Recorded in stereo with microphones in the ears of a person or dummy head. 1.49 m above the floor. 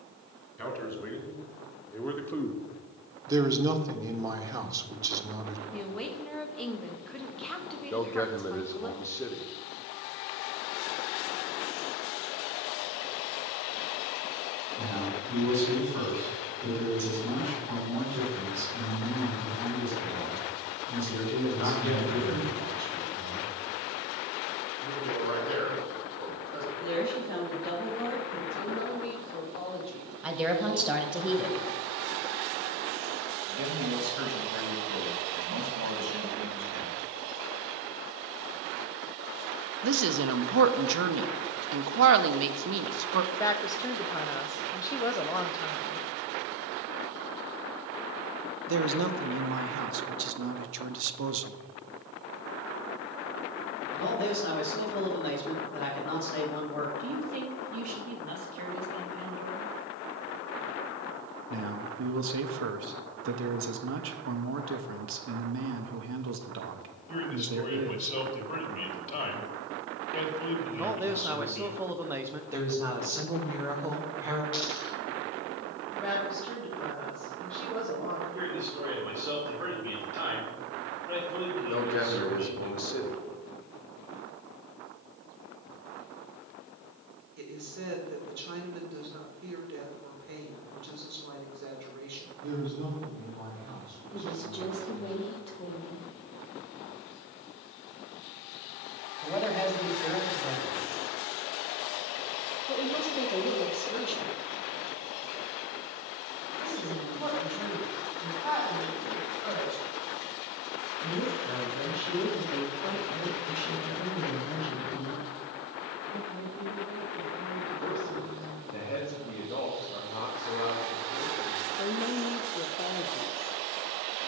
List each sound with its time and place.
0.6 s a man speaking: 10° left (ahead or behind), 2.5 m; by 2.7 s 15° left (ahead or behind), 1.2 m
3.3 s a man speaking: 20° right (ahead or behind), 1.2 m
5.7 s a woman speaking: 5° left (ahead or behind), 1.6 m
7.9 s a man speaking: 15° left (ahead or behind), 1.0 m
14.8 s a man speaking: 10° right (ahead or behind), 4 m
21.5 s a man speaking: 65° left (ahead or behind), 3.5 m
24.8 s a man speaking: 85° left, 3.5 m
26.8 s a woman speaking: 20° left (ahead or behind), 3.5 m
28.5 s a woman speaking: 30° left (ahead or behind), 2.5 m
30.2 s a woman speaking: 5° right (ahead or behind), 1.8 m
33.5 s a man speaking: 70° right (ahead or behind), 1.9 m
39.8 s a woman speaking: 70° right (ahead or behind), 0.7 m
43.3 s a woman speaking: 20° left (ahead or behind), 0.9 m
48.7 s a man speaking: 75° right (ahead or behind), 0.8 m
53.9 s a man speaking: 55° left (ahead or behind), 2.5 m
57.0 s a woman speaking: 40° right (ahead or behind), 1.7 m
61.5 s a man speaking: 65° right (ahead or behind), 0.9 m
67.1 s a man speaking: 40° left (ahead or behind), 2.5 m
70.7 s a man speaking: 10° right (ahead or behind), 0.8 m
72.5 s a woman speaking: 15° right (ahead or behind), 1.7 m
74.5 s a dropped coin: 20° left (ahead or behind), 1.9 m
75.9 s a woman speaking: 5° left (ahead or behind), 2.5 m
78.3 s a man speaking: 15° right (ahead or behind), 3.5 m
81.7 s a man speaking: 80° left, 1.5 m
87.4 s a woman speaking: 55° right (ahead or behind), 1.9 m
92.4 s a man speaking: 55° right (ahead or behind), 3 m
94.1 s a woman speaking: 30° left (ahead or behind), 2.0 m
99.2 s a man speaking: 15° left (ahead or behind), 2.5 m
102.7 s a woman speaking: 30° left (ahead or behind), 1.3 m
106.6 s a woman speaking: 5° right (ahead or behind), 4 m
111.0 s a woman speaking: 35° left (ahead or behind), 3.5 m
116.3 s a woman speaking: 35° left (ahead or behind), 4.5 m
117.8 s a man speaking: 35° left (ahead or behind), 2.0 m
121.7 s a woman speaking: 40° left (ahead or behind), 0.5 m